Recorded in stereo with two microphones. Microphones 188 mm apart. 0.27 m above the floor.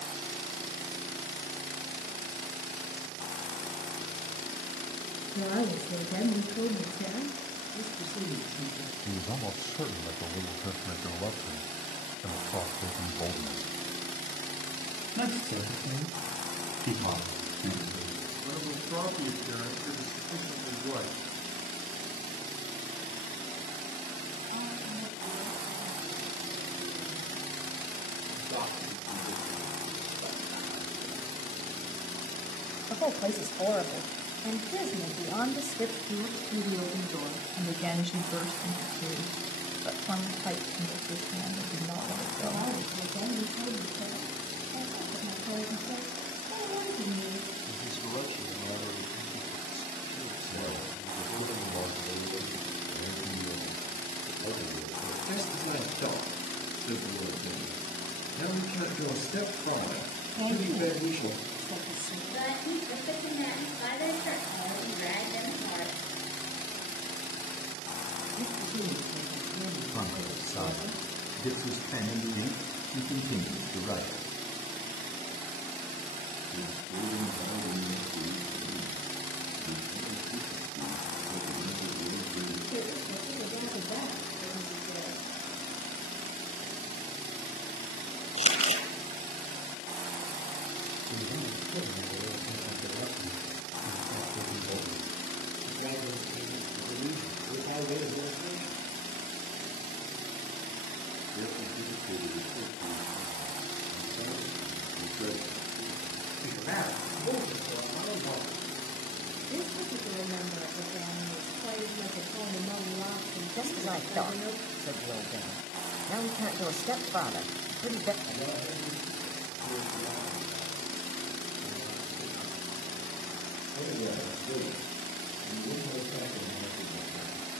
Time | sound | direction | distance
5.3 | a woman speaking | 60° left (ahead or behind) | 3.5 m
7.7 | a woman speaking | 20° left (ahead or behind) | 4 m
9.1 | a man speaking | 20° left (ahead or behind) | 1.0 m
15.2 | a man speaking | 55° right (ahead or behind) | 1.9 m
18.4 | a man speaking | 20° right (ahead or behind) | 3.5 m
24.5 | a woman speaking | 50° right (ahead or behind) | 2 m
28.3 | a man speaking | 65° right (ahead or behind) | 7.5 m
32.9 | a woman speaking | 15° left (ahead or behind) | 1.0 m
36.1 | a woman speaking | 20° right (ahead or behind) | 2.5 m
37.6 | a woman speaking | centre (ahead or behind) | 1.6 m
42.4 | a woman speaking | 35° right (ahead or behind) | 1.9 m
47.7 | a man speaking | 30° left (ahead or behind) | 1.6 m
50.5 | a man speaking | 60° left (ahead or behind) | 5.5 m
55.3 | a man speaking | 55° left (ahead or behind) | 3.5 m
60.4 | a woman speaking | 30° right (ahead or behind) | 2 m
62.3 | a woman speaking | 80° left | 4.5 m
68.4 | a woman speaking | 45° right (ahead or behind) | 6 m
69.9 | a man speaking | 15° left (ahead or behind) | 2.5 m
76.5 | a man speaking | 65° right (ahead or behind) | 2.5 m
82.7 | a woman speaking | 40° left (ahead or behind) | 6 m
88.4 | crumpling | 40° left (ahead or behind) | 3 m
91.1 | a man speaking | 50° right (ahead or behind) | 4.5 m
95.7 | a man speaking | 55° right (ahead or behind) | 3 m
101.3 | a man speaking | 70° right (ahead or behind) | 3.5 m
106.4 | a man speaking | 75° left (ahead or behind) | 4.5 m
109.5 | a woman speaking | 15° right (ahead or behind) | 3.5 m
113.5 | a man speaking | 15° right (ahead or behind) | 0.9 m
118.2 | a man speaking | 80° left | 10 m
123.8 | a man speaking | 80° left | 8.5 m